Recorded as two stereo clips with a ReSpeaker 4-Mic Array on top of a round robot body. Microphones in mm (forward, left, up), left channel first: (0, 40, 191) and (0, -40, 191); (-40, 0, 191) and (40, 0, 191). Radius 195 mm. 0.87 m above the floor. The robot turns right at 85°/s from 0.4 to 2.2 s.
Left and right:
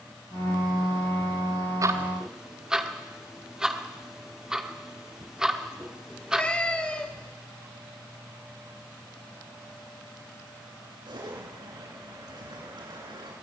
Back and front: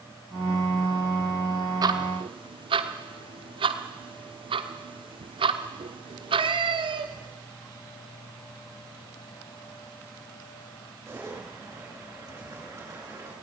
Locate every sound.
1.8 s ticking: 40° right, 1.0 m; by 6.5 s 5° right, 1.0 m
6.1 s a cat meowing: 15° left, 1.9 m
11.1 s a zipper: 60° right, 8.5 m